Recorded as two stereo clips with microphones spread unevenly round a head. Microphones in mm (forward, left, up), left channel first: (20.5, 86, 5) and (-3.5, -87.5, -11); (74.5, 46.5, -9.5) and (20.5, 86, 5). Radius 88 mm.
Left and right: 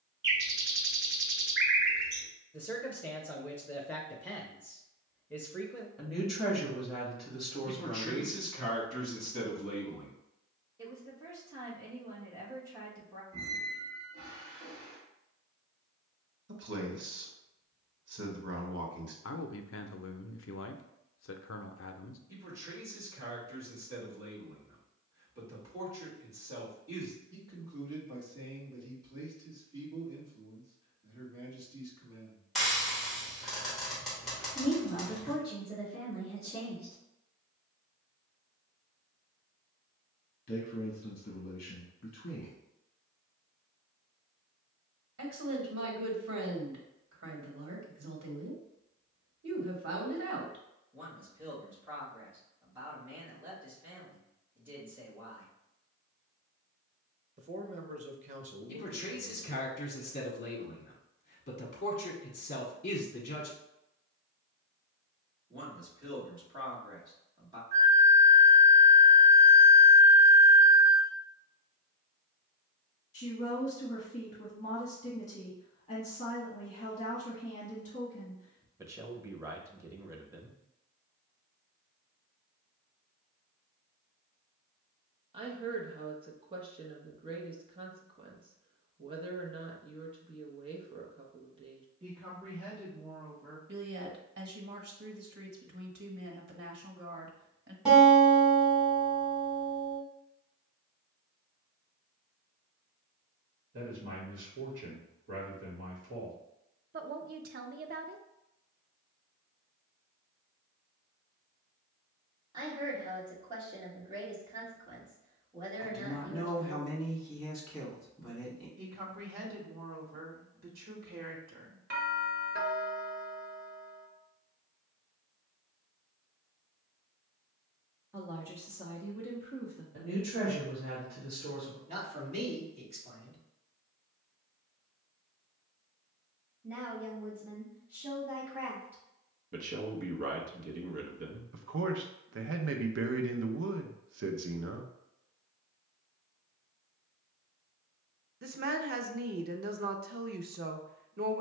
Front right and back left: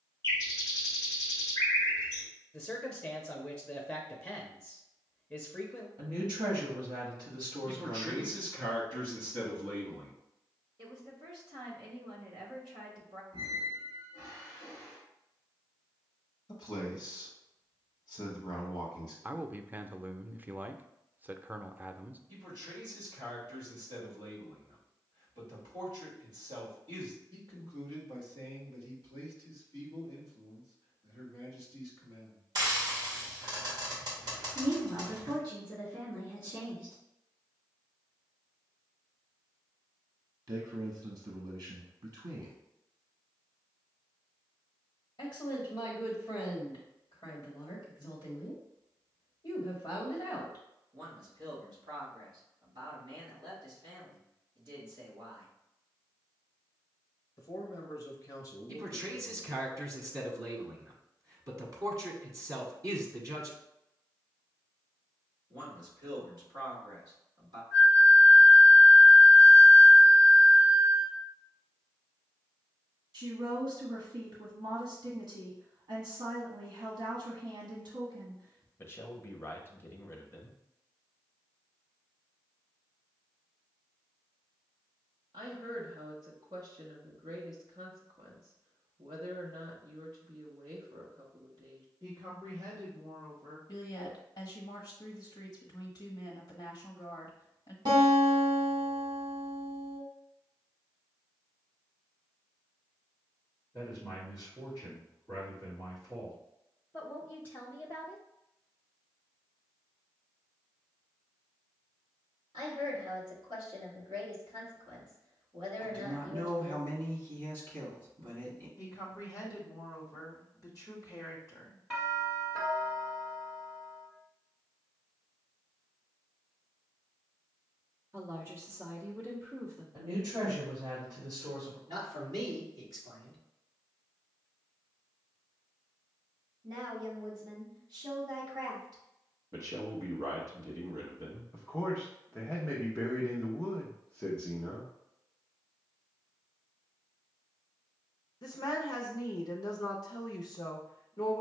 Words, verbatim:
The circumstance on which the effect depends is frequently A new treasure was added to the He store's garden. portrays his characters instead of labeling. It was the first time anyone had ever tried to bri- A place, said the brown walking I stick. will be Pantaloon if you like, said Colonel Adams. He portrays his characters instead of labeling them. But the portrait itself is. He concluded by saying that he placed his feeble influence at Her Majesty's command. Meanwhile, the fortunes of the family had changed. Take, for instance, the relation between. Excellent, my good friend, cried the lark exultingly. You have found it out. One was Pilgrim's Progress, about a man that left his family. It didn't say why. The four members of council He looked at one portrays his another. characters instead of labeling them. But the portrait itself is the judgment. One was Pilgrim's Progress, about She rose to her feet with modest dignity and silently held out her hand in token. But shall we be right in getting rid of them? I heard how it's a question of the greatest consequence, whether or not you are to be away for a couple of days. He comprehended, moreover, Juliet, as she marched through the streets between two men of the National Guard, and That is my misfortune rather than my fault. But won't you tell me about it? I heard how it's a question of the greatest consequence, whether I or do not not you are know to be how many he has killed, but it, it he comprehended, moreover, the true character. A larger society would improve them. A new treasure was added to the stores of. Not from me, he explained. Now, young woodsman, show thy craft. But shall we be right in getting rid of them? Of course, the head may be buried in the wood, said Zena. This man has need and does not tell you so, nor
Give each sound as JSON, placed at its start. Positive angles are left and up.
{"t": 0.2, "sound": "a bird", "azimuth_deg": -90, "distance_m": 1.0}
{"t": 2.5, "sound": "a man speaking", "azimuth_deg": 0, "distance_m": 0.7}
{"t": 6.0, "sound": "a woman speaking", "azimuth_deg": 170, "distance_m": 1.5}
{"t": 7.7, "sound": "a man speaking", "azimuth_deg": 170, "distance_m": 1.7}
{"t": 10.8, "sound": "a woman speaking", "azimuth_deg": -170, "distance_m": 1.3}
{"t": 13.3, "sound": "a squeak", "azimuth_deg": -165, "distance_m": 1.8}
{"t": 16.5, "sound": "a man speaking", "azimuth_deg": -75, "distance_m": 1.2}
{"t": 19.2, "sound": "a man speaking", "azimuth_deg": 75, "distance_m": 0.6}
{"t": 22.3, "sound": "a man speaking", "azimuth_deg": -170, "distance_m": 2.0}
{"t": 27.3, "sound": "a man speaking", "azimuth_deg": -165, "distance_m": 1.7}
{"t": 32.5, "sound": "frying", "azimuth_deg": 175, "distance_m": 1.2}
{"t": 34.5, "sound": "a woman speaking", "azimuth_deg": 175, "distance_m": 2.0}
{"t": 40.5, "sound": "a man speaking", "azimuth_deg": 130, "distance_m": 0.9}
{"t": 45.2, "sound": "a woman speaking", "azimuth_deg": -85, "distance_m": 1.1}
{"t": 50.9, "sound": "a man speaking", "azimuth_deg": -175, "distance_m": 2.0}
{"t": 57.4, "sound": "a man speaking", "azimuth_deg": -60, "distance_m": 0.8}
{"t": 58.7, "sound": "a man speaking", "azimuth_deg": 120, "distance_m": 1.1}
{"t": 65.5, "sound": "a man speaking", "azimuth_deg": -165, "distance_m": 1.6}
{"t": 67.7, "sound": "a flute", "azimuth_deg": -100, "distance_m": 0.8}
{"t": 73.1, "sound": "a woman speaking", "azimuth_deg": 150, "distance_m": 1.2}
{"t": 78.8, "sound": "a man speaking", "azimuth_deg": -35, "distance_m": 0.7}
{"t": 85.3, "sound": "a woman speaking", "azimuth_deg": -160, "distance_m": 0.9}
{"t": 92.0, "sound": "a woman speaking", "azimuth_deg": -155, "distance_m": 1.6}
{"t": 93.7, "sound": "a woman speaking", "azimuth_deg": -70, "distance_m": 1.2}
{"t": 97.8, "sound": "a guitar", "azimuth_deg": 175, "distance_m": 2.0}
{"t": 103.7, "sound": "a man speaking", "azimuth_deg": -135, "distance_m": 1.6}
{"t": 106.9, "sound": "a woman speaking", "azimuth_deg": -90, "distance_m": 0.6}
{"t": 112.5, "sound": "a woman speaking", "azimuth_deg": -165, "distance_m": 2.0}
{"t": 115.8, "sound": "a man speaking", "azimuth_deg": 170, "distance_m": 2.0}
{"t": 118.8, "sound": "a woman speaking", "azimuth_deg": -80, "distance_m": 1.1}
{"t": 121.9, "sound": "a doorbell", "azimuth_deg": -125, "distance_m": 1.4}
{"t": 128.1, "sound": "a woman speaking", "azimuth_deg": -160, "distance_m": 0.9}
{"t": 129.9, "sound": "a woman speaking", "azimuth_deg": -150, "distance_m": 2.0}
{"t": 131.9, "sound": "a man speaking", "azimuth_deg": -155, "distance_m": 2.0}
{"t": 136.6, "sound": "a woman speaking", "azimuth_deg": -175, "distance_m": 1.2}
{"t": 139.5, "sound": "a man speaking", "azimuth_deg": -140, "distance_m": 0.8}
{"t": 141.5, "sound": "a man speaking", "azimuth_deg": -110, "distance_m": 0.5}
{"t": 148.4, "sound": "a woman speaking", "azimuth_deg": -65, "distance_m": 0.6}